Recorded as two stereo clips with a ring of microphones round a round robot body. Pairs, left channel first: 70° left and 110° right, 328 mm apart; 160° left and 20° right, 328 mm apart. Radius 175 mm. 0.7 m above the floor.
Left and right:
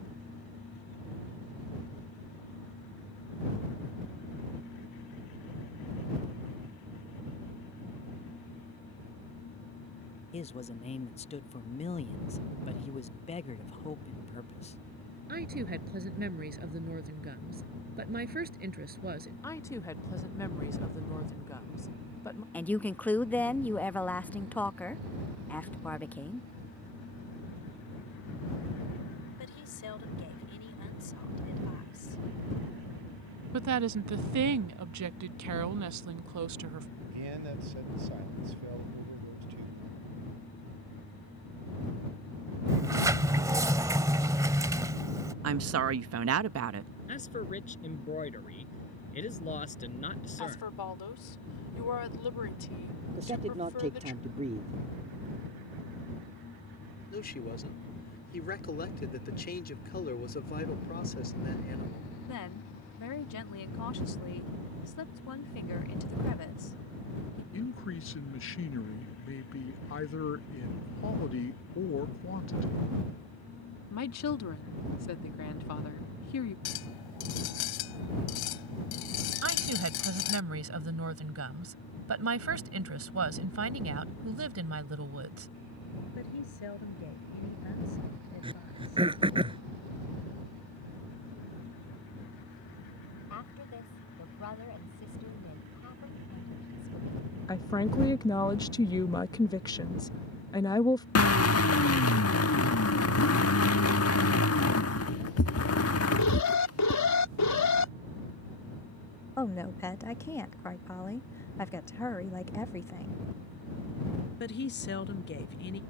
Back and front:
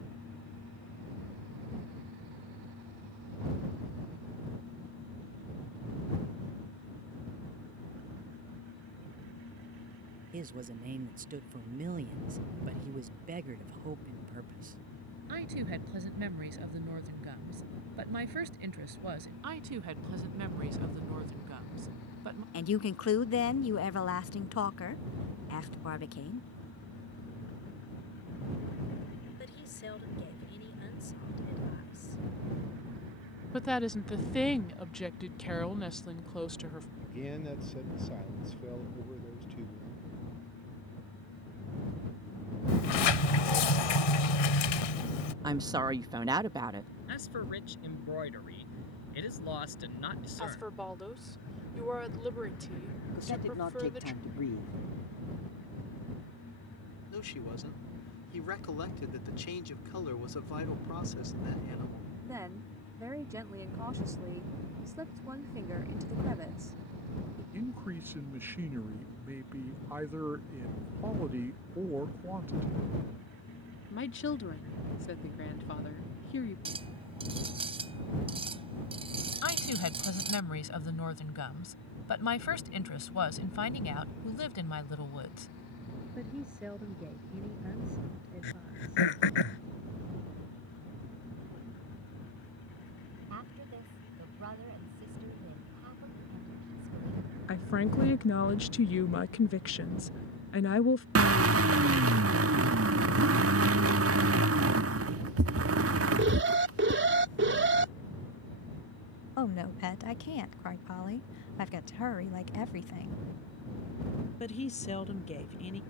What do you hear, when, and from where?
10.3 s a man speaking: 15° left
15.3 s a woman speaking: 50° right
19.4 s a woman speaking: 10° right
22.5 s a woman speaking: 150° left
29.4 s a woman speaking: 100° left
33.5 s a woman speaking: 115° right
37.0 s a man speaking: 115° right
42.7 s a sliding door: 165° left
45.4 s a woman speaking: 95° right
47.1 s a man speaking: 135° left
50.4 s a woman speaking: 70° left
53.1 s a man speaking: straight behind
57.1 s a man speaking: 130° left
62.3 s a woman speaking: 60° left
67.5 s a man speaking: 55° left
73.9 s a woman speaking: 105° left
76.7 s a clink: 50° left
79.4 s a woman speaking: 160° right
86.2 s a woman speaking: 65° left
88.4 s throat clearing: 170° left
93.3 s a woman speaking: 25° left
97.5 s a woman speaking: 140° left
101.2 s a drill: 25° left
106.2 s an alarm: 30° left
109.4 s a woman speaking: 150° left
114.4 s a woman speaking: 100° left